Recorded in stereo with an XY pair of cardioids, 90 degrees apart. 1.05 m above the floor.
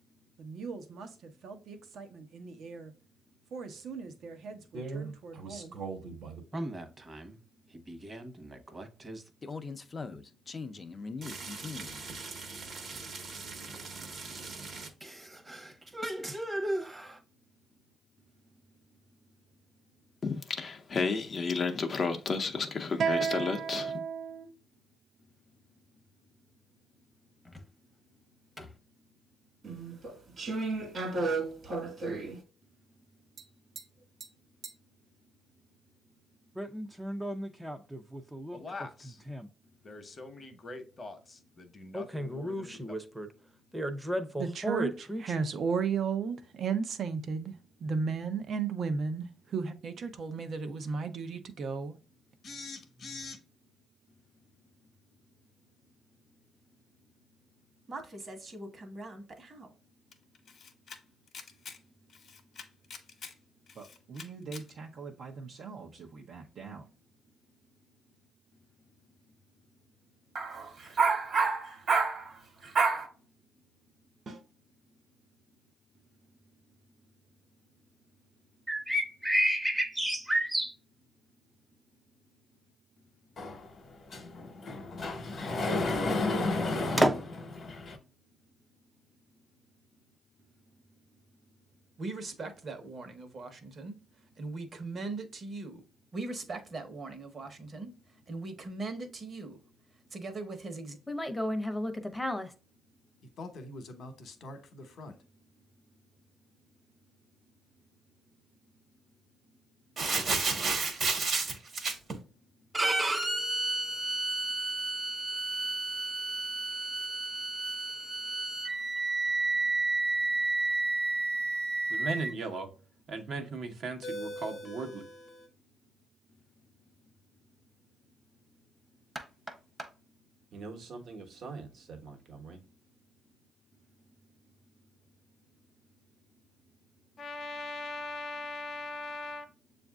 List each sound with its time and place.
0.4 s a woman speaking: 70° right, 0.9 m
4.7 s a man speaking: 70° right, 1.3 m
6.5 s a man speaking: 30° right, 1.0 m
9.4 s a man speaking: 30° left, 0.6 m
11.2 s boiling: 55° right, 1.1 m
15.0 s a sneeze: 25° right, 0.9 m
20.2 s singing: 40° left, 0.6 m
23.0 s a guitar: 65° right, 0.6 m
27.4 s a cupboard door: 15° left, 0.8 m
29.6 s chewing: 50° right, 1.5 m
33.4 s tapping: 65° right, 0.9 m
36.5 s a man speaking: 10° right, 0.5 m
38.5 s a man speaking: 35° left, 0.9 m
41.9 s a man speaking: 10° right, 0.7 m
44.4 s a woman speaking: 55° right, 0.7 m
49.8 s a woman speaking: 65° right, 0.6 m
52.4 s a phone buzzing: 50° left, 1.1 m
57.9 s a woman speaking: 45° right, 1.3 m
60.1 s a camera shutter: 60° left, 1.0 m
63.8 s a man speaking: 65° right, 0.7 m
70.3 s a dog barking: 50° right, 1.4 m
74.3 s a snare drum: 45° right, 1.4 m
78.7 s a bird: 10° right, 0.7 m
83.4 s a sliding door: 45° left, 1.0 m
87.0 s a door slam: 15° right, 0.6 m
92.0 s a man speaking: 45° right, 1.0 m
96.1 s a man speaking: 45° right, 1.1 m
101.1 s a woman speaking: 10° left, 0.8 m
103.2 s a man speaking: 70° left, 1.0 m
110.0 s crumpling: 50° right, 1.3 m
112.7 s a violin: 20° right, 0.7 m
118.7 s a flute: 55° right, 1.6 m
121.9 s a man speaking: 65° right, 1.0 m
124.0 s a ringtone: 55° left, 1.0 m
129.2 s knocking: 10° right, 0.9 m
130.5 s a man speaking: 65° right, 1.2 m
137.2 s a trumpet: 45° left, 1.1 m